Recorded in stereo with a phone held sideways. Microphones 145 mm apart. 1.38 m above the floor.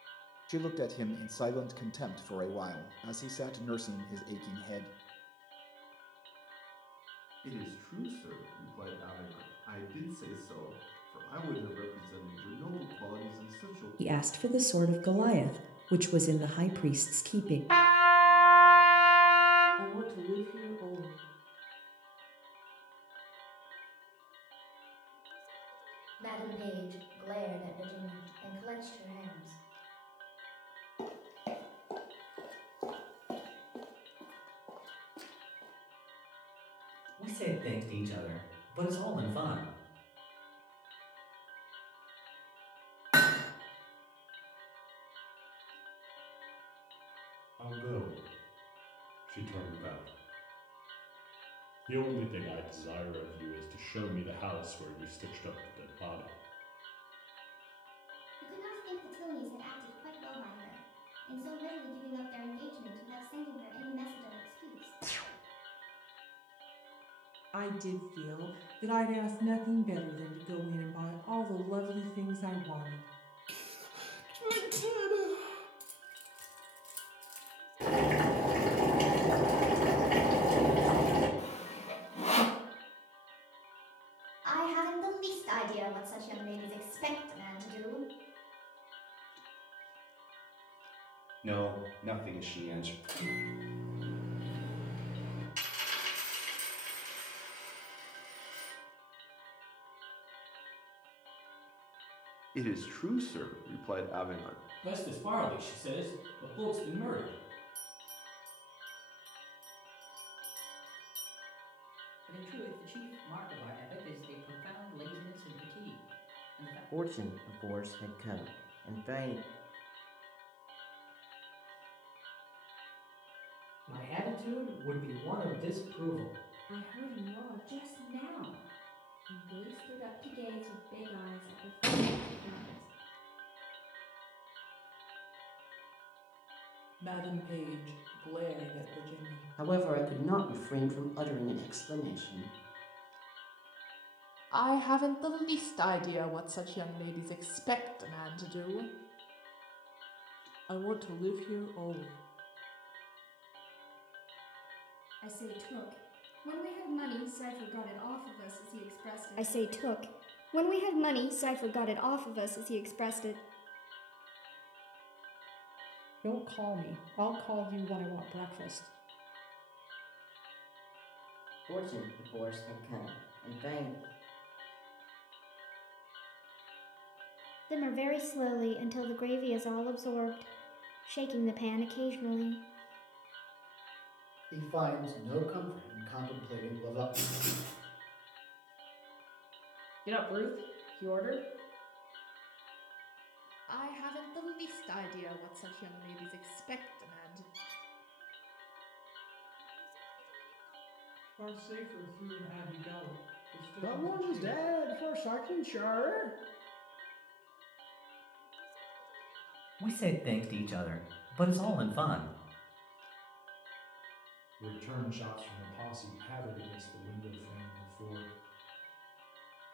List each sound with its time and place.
0.5 s a man speaking: 25° left (ahead or behind), 0.6 m
7.4 s a man speaking: 25° right (ahead or behind), 2 m
14.0 s a woman speaking: 70° right (ahead or behind), 0.7 m
17.7 s a trumpet: 45° left (ahead or behind), 2.5 m
19.8 s a woman speaking: 35° right (ahead or behind), 1.0 m
26.2 s a woman speaking: 80° right, 5 m
31.0 s footsteps: 55° left (ahead or behind), 2.5 m; by 35.7 s 40° right (ahead or behind), 2 m
37.2 s a man speaking: 85° right, 4.5 m
43.1 s hammering: 25° right (ahead or behind), 1.0 m
47.6 s a man speaking: 70° right (ahead or behind), 2.5 m
51.9 s a man speaking: 70° right (ahead or behind), 1.1 m
58.4 s a woman speaking: 75° right (ahead or behind), 3.5 m
65.0 s a gunshot: 15° left (ahead or behind), 0.9 m
67.5 s a woman speaking: 65° right (ahead or behind), 1.5 m
73.5 s a sneeze: 40° right (ahead or behind), 0.8 m
75.8 s keys jangling: 60° left (ahead or behind), 1.0 m
77.8 s boiling: 85° right, 3.5 m
81.4 s sawing: 50° left (ahead or behind), 0.6 m
84.4 s a woman speaking: 70° right (ahead or behind), 4 m
91.4 s a man speaking: 70° right (ahead or behind), 2 m
93.0 s a microwave: 80° right, 4.5 m
95.6 s a dropped coin: 65° right (ahead or behind), 3.5 m
102.5 s a man speaking: 5° left (ahead or behind), 0.9 m
104.8 s a man speaking: 45° right (ahead or behind), 3 m
107.8 s a bell: 75° right (ahead or behind), 4 m
112.3 s a man speaking: 70° right (ahead or behind), 2.5 m
116.9 s a man speaking: 20° right (ahead or behind), 0.8 m
123.9 s a man speaking: 75° right (ahead or behind), 3.5 m
126.7 s a woman speaking: 80° right, 1.4 m
131.8 s an explosion: 10° left (ahead or behind), 0.9 m
137.0 s a woman speaking: 50° right (ahead or behind), 1.8 m
139.6 s a woman speaking: 20° left (ahead or behind), 1.5 m
144.5 s a woman speaking: 30° left (ahead or behind), 0.8 m
150.7 s a woman speaking: 35° left (ahead or behind), 0.7 m
155.2 s a woman speaking: 75° left (ahead or behind), 1.9 m
159.4 s a woman speaking: 55° left (ahead or behind), 0.6 m
166.2 s a woman speaking: 65° right (ahead or behind), 0.7 m
171.7 s a man speaking: 30° left (ahead or behind), 2.5 m
177.7 s a woman speaking: 50° left (ahead or behind), 0.7 m
184.5 s a man speaking: 55° right (ahead or behind), 2 m
187.1 s writing: 70° right (ahead or behind), 4 m
190.1 s a woman speaking: 65° right (ahead or behind), 1.7 m
193.7 s a woman speaking: 75° left (ahead or behind), 0.8 m
197.5 s a squeak: 20° left (ahead or behind), 3 m
201.4 s a woman speaking: 85° right, 2.5 m
203.8 s a man speaking: 80° left, 0.7 m
209.8 s a man speaking: 10° left (ahead or behind), 1.2 m
214.6 s a man speaking: 80° right, 4 m